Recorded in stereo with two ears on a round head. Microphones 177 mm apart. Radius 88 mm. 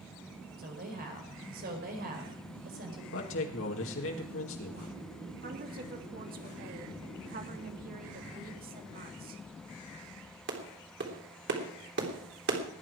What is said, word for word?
So they have. So they have assented. But take notice it into Princeton. Hundreds of reports were aired, covering a period of weeks and months.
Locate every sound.
0.6 s a woman speaking: 45° right (ahead or behind), 4.5 m
3.1 s a man speaking: 65° left (ahead or behind), 2 m
5.4 s a woman speaking: 45° right (ahead or behind), 2 m
10.5 s a clap: 55° right (ahead or behind), 3 m